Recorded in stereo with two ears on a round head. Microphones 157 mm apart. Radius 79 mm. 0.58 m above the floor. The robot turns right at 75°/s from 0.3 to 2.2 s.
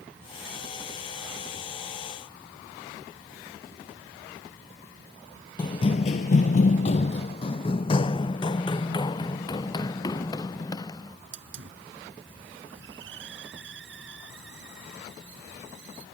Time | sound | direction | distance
5.6 | running footsteps | 25° left (ahead or behind) | ?
11.3 | a hiss | 75° right (ahead or behind) | ?